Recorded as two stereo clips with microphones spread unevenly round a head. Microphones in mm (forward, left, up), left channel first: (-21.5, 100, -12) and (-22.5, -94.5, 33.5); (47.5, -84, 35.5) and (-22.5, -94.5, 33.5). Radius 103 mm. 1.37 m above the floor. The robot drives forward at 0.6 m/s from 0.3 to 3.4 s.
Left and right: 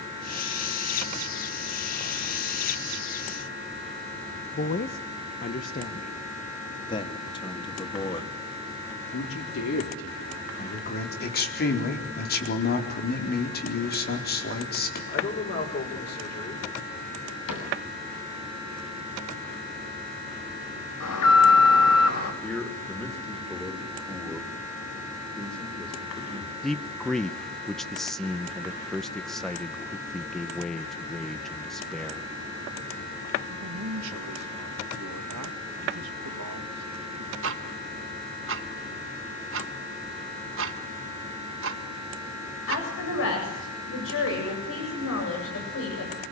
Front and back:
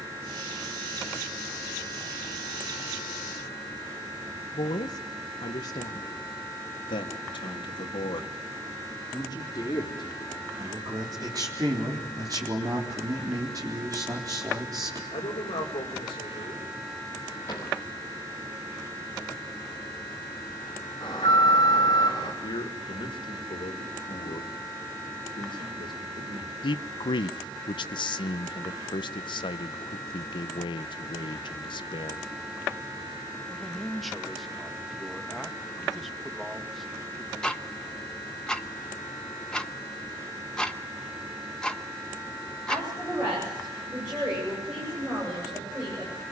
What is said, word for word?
Boys, understand me. Then turn to the boy. Would you dare it? I regret extremely that you will not permit me to use such slights. I don't allow vulgar surgery. Here, the mist is below the pool. Vincent was completely... Deep grief, which the scene had at first excited, quickly gave way to rage and despair. An angel is not a pure act. This belongs to me. As for the rest, the jury will please acknowledge the plea of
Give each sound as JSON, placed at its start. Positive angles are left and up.
{"t": 4.5, "sound": "a woman speaking", "azimuth_deg": 40, "distance_m": 1.1}
{"t": 6.8, "sound": "a man speaking", "azimuth_deg": 20, "distance_m": 2.5}
{"t": 9.1, "sound": "a man speaking", "azimuth_deg": 70, "distance_m": 4.0}
{"t": 10.6, "sound": "a man speaking", "azimuth_deg": 130, "distance_m": 4.0}
{"t": 15.1, "sound": "a man speaking", "azimuth_deg": 40, "distance_m": 5.0}
{"t": 17.5, "sound": "a cupboard door", "azimuth_deg": 85, "distance_m": 7.0}
{"t": 21.0, "sound": "an alarm", "azimuth_deg": 70, "distance_m": 4.0}
{"t": 22.4, "sound": "a man speaking", "azimuth_deg": 5, "distance_m": 3.0}
{"t": 26.6, "sound": "a man speaking", "azimuth_deg": 0, "distance_m": 0.8}
{"t": 33.5, "sound": "a man speaking", "azimuth_deg": -80, "distance_m": 2.0}
{"t": 37.4, "sound": "ticking", "azimuth_deg": -70, "distance_m": 2.0}
{"t": 42.7, "sound": "a woman speaking", "azimuth_deg": 110, "distance_m": 8.0}